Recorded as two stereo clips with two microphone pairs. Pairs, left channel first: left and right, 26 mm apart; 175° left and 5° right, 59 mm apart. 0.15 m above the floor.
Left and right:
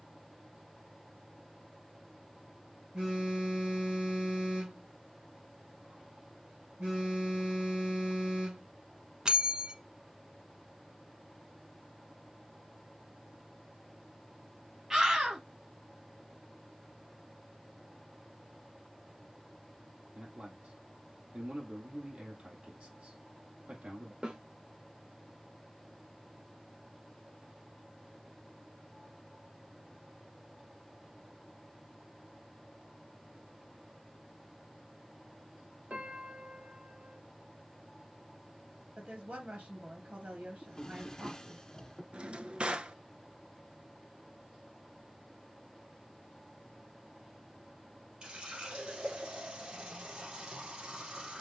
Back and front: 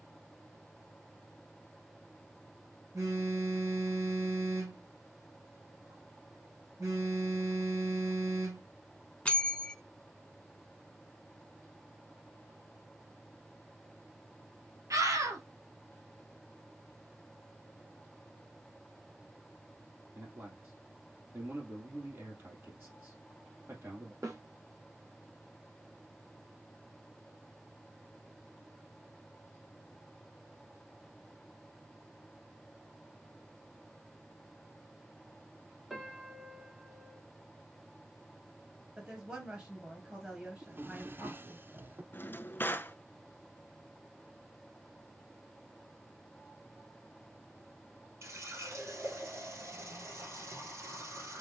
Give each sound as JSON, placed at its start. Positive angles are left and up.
{"t": 2.9, "sound": "a phone buzzing", "azimuth_deg": -35, "distance_m": 3.5}
{"t": 9.2, "sound": "a bell", "azimuth_deg": -135, "distance_m": 1.0}
{"t": 14.9, "sound": "a scream", "azimuth_deg": -25, "distance_m": 3.0}
{"t": 20.1, "sound": "a man speaking", "azimuth_deg": -50, "distance_m": 3.5}
{"t": 24.2, "sound": "a snare drum", "azimuth_deg": -35, "distance_m": 2.5}
{"t": 35.9, "sound": "a piano", "azimuth_deg": -85, "distance_m": 2.0}
{"t": 39.0, "sound": "a woman speaking", "azimuth_deg": -70, "distance_m": 3.0}
{"t": 40.6, "sound": "a drawer", "azimuth_deg": 30, "distance_m": 0.8}
{"t": 42.1, "sound": "a drawer", "azimuth_deg": -135, "distance_m": 0.7}
{"t": 48.2, "sound": "a running tap", "azimuth_deg": -40, "distance_m": 2.5}